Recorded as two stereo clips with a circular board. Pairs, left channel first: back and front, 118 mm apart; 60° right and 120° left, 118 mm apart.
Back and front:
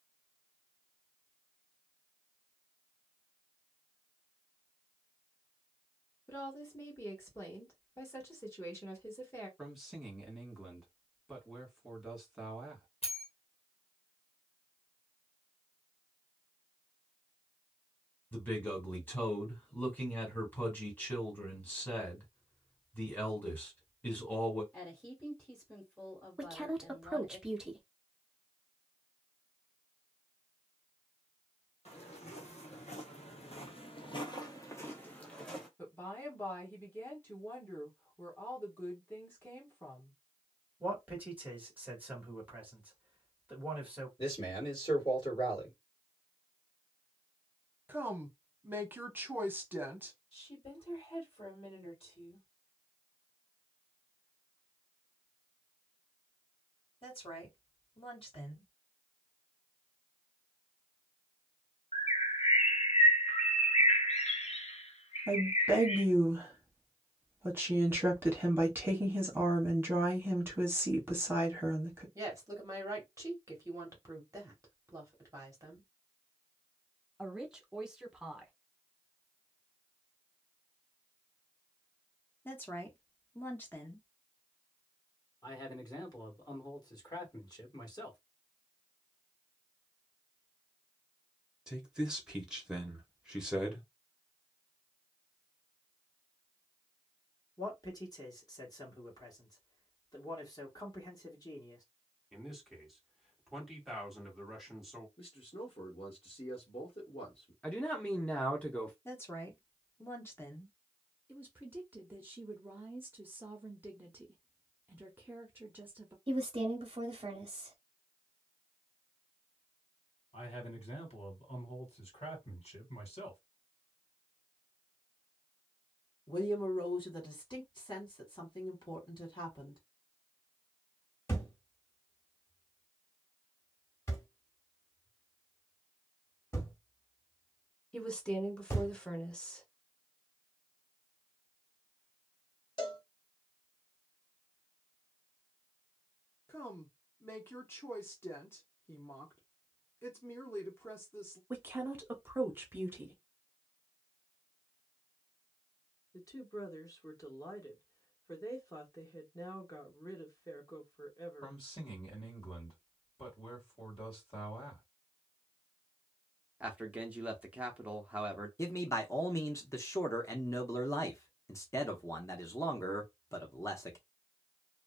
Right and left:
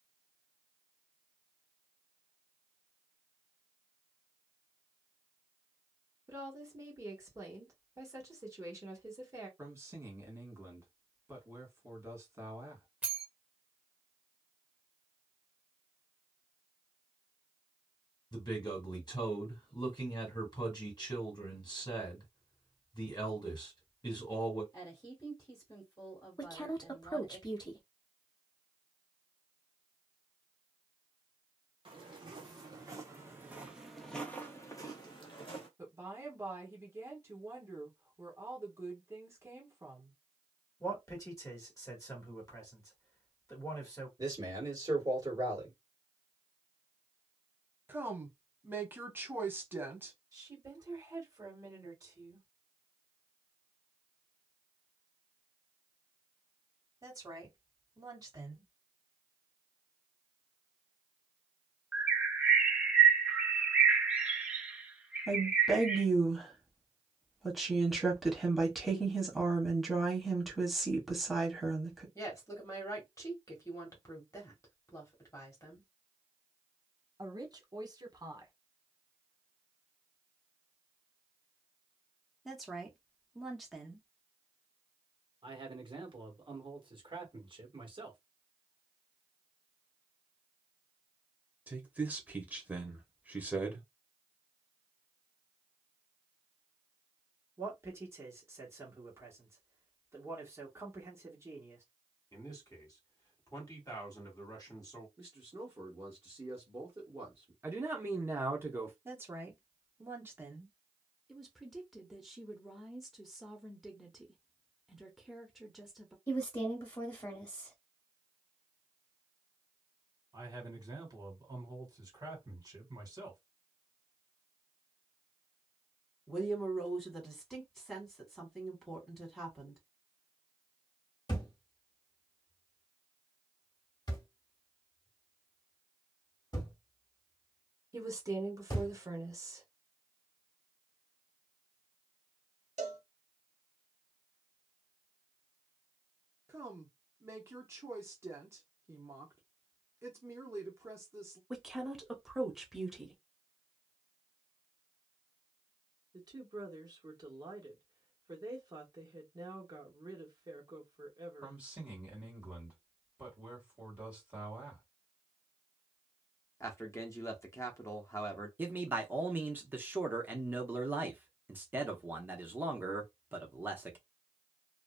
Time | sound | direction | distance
6.3 | a woman speaking | 140° left | 1.4 m
9.6 | a man speaking | 90° left | 1.5 m
13.0 | a bell | 160° right | 1.2 m
18.3 | a man speaking | 105° right | 1.5 m
24.7 | a woman speaking | 105° right | 1.3 m
26.4 | a woman speaking | 80° right | 0.9 m
31.9 | footsteps | 160° left | 1.5 m
35.8 | a woman speaking | 130° left | 1.0 m
40.8 | a man speaking | 60° right | 1.5 m
44.2 | a man speaking | 160° left | 1.6 m
47.9 | a woman speaking | 60° left | 0.8 m
50.3 | a woman speaking | 170° left | 1.7 m
57.0 | a woman speaking | 170° left | 1.9 m
61.9 | a bird | 160° right | 0.6 m
65.3 | a woman speaking | 30° left | 1.1 m
72.2 | a woman speaking | 30° right | 1.3 m
77.2 | a woman speaking | 80° left | 0.9 m
82.5 | a woman speaking | 150° right | 0.9 m
85.4 | a man speaking | 135° left | 1.2 m
91.7 | a man speaking | 70° left | 0.9 m
97.6 | a man speaking | 165° left | 1.4 m
102.3 | a man speaking | 85° right | 1.4 m
105.2 | a man speaking | straight behind | 1.2 m
107.6 | a man speaking | 120° left | 0.7 m
109.0 | a woman speaking | 150° left | 0.8 m
111.3 | a woman speaking | 30° left | 0.7 m
116.3 | a woman speaking | 20° right | 0.9 m
120.3 | a man speaking | 170° left | 1.8 m
126.3 | a woman speaking | 150° right | 1.5 m
131.3 | a thud | 115° right | 1.0 m
137.9 | a woman speaking | 105° left | 0.8 m
142.8 | a cowbell | 130° left | 1.0 m
146.5 | a woman speaking | 140° left | 0.7 m
151.5 | a woman speaking | 35° left | 0.8 m
156.1 | a woman speaking | 140° left | 1.0 m
161.4 | a man speaking | 175° right | 1.6 m
166.6 | a man speaking | 60° right | 0.7 m
168.6 | a man speaking | 165° left | 0.7 m